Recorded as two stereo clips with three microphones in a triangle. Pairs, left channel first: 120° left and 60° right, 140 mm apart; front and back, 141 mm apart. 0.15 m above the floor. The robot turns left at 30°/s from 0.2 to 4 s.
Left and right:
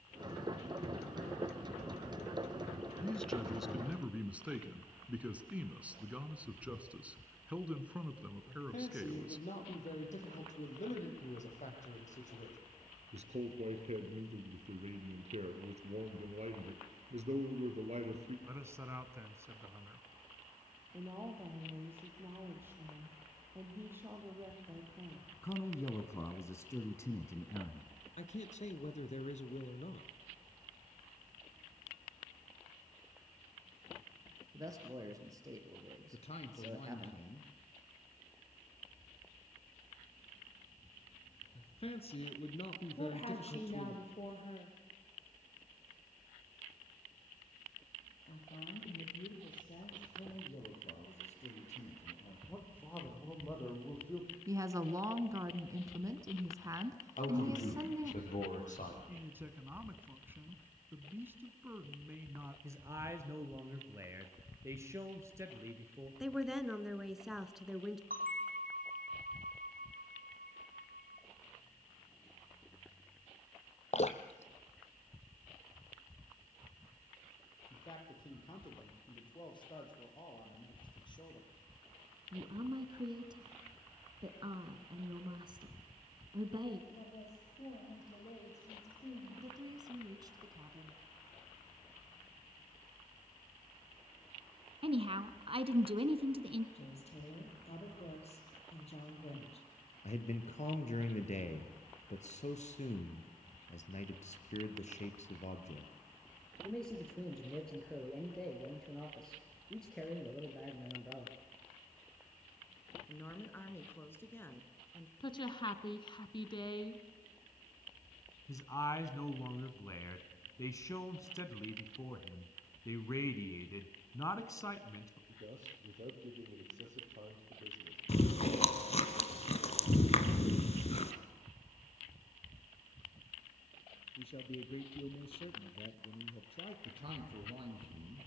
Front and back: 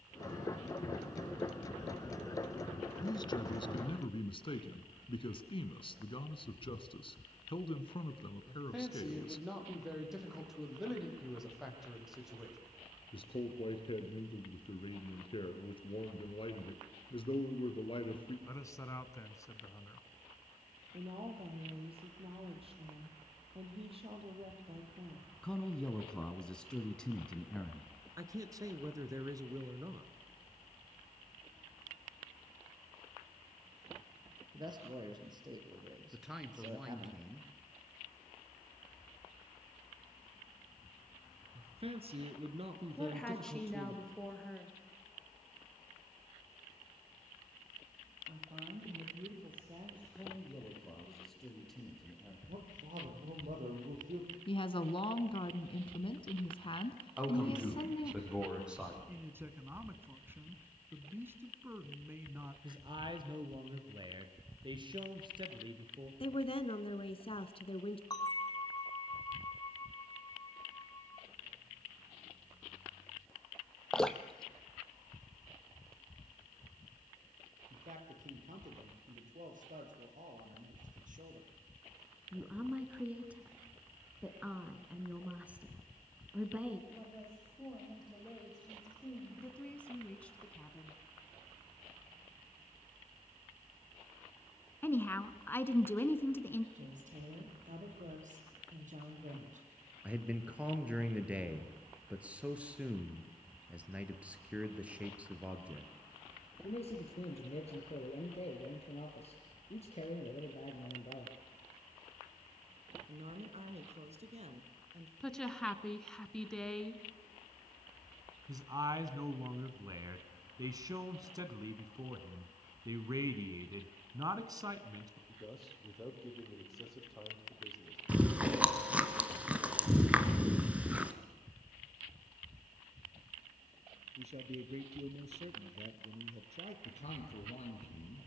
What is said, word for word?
These judges could never be mistaken, because Themis, the goddess of justice, held in front of them a pair of Fancy scales. It would not be very difficult to eliminate you as a factor in the situation. His cold white head mingled with the radiant hair, which warmed and lightened it, as though it were the light of free... Let us set out then, said the hunter. In all thy ways acknowledge him, and he shall direct thy path. Colonel Yellowclaw was a sturdy lieutenant in Erin. I can't say whether there is a will or not. The best lawyers in the state were Whigs. The time for so wine came. Fancy it would not be very difficult to... What had she now before her? A fine and a beautiful sex. Colonel Yellowclaw was a sturdy lieutenant in Erin. What father or mother will feel... He has a long garden implement in his hand. Welcome to, said Vorik silently. In its economic function, the beast of burden may not... His eyes no longer glared. They shone steadily before... They were then on their way south to their winter... In fact, the king counted them, and the twelve studs were all on the magistrate's shoulder. You are my creator, but I am your master. Obey. The three soon reached the cabin. Anyhow, I didn't do anything to the ink. James Taylor, Robert Gross, and John Greenwich. I had been calm during the day, but so soon as night obscured the shapes of objects. You may see the twins or Nibs and Curly any day going to an office, each carrying a little bag and an umbrella. The Norman army closed again, and... Such a happy, happy day. His eyes no longer glared. They shone steadily before him. They radiated, not excitement, but... Thus, without giving an excessive time to the business... We shall be a great deal more certain of that when we have tried. The time for wine came.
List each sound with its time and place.
3.0 s a man speaking: 45° left, 1.6 m; by 9.5 s 15° left, 1.6 m
8.5 s a man speaking: 95° left, 6.5 m
13.1 s a man speaking: 40° right, 3 m
18.5 s a man speaking: 20° right, 1.3 m
20.9 s a woman speaking: 135° right, 4.5 m
25.4 s a man speaking: 80° left, 1.2 m
28.2 s a man speaking: 120° left, 1.9 m
34.5 s a man speaking: 125° right, 3 m
36.1 s a man speaking: 95° left, 2 m
41.5 s a man speaking: 150° left, 2 m
43.0 s a woman speaking: 85° left, 4 m
48.3 s a woman speaking: 130° left, 5 m
50.1 s a man speaking: 90° left, 6 m
52.5 s a man speaking: 165° right, 6.5 m
54.5 s a woman speaking: 10° right, 1.7 m
57.2 s a man speaking: 95° left, 8 m
59.1 s a man speaking: 120° right, 1.6 m
62.6 s a man speaking: 130° right, 2.5 m
66.2 s a woman speaking: 25° left, 1.6 m
68.1 s a bell: 60° right, 1.5 m
73.9 s dripping: 85° left, 1.3 m
77.7 s a man speaking: 175° left, 4.5 m
82.3 s a woman speaking: 105° right, 1.9 m
86.9 s a woman speaking: 90° left, 8.5 m
89.4 s a woman speaking: 70° right, 1.5 m
94.8 s a woman speaking: 65° right, 1.3 m
96.8 s a woman speaking: 160° left, 6 m
100.0 s a man speaking: 100° left, 2.5 m
106.6 s a man speaking: 35° left, 3 m
113.1 s a woman speaking: 170° right, 2 m
115.2 s a woman speaking: 85° left, 1.8 m
118.5 s a man speaking: 155° left, 1.9 m
125.3 s a man speaking: 90° right, 4.5 m
128.1 s chewing: 100° left, 1.4 m
134.2 s a man speaking: 155° left, 2 m
136.8 s a man speaking: 20° right, 3 m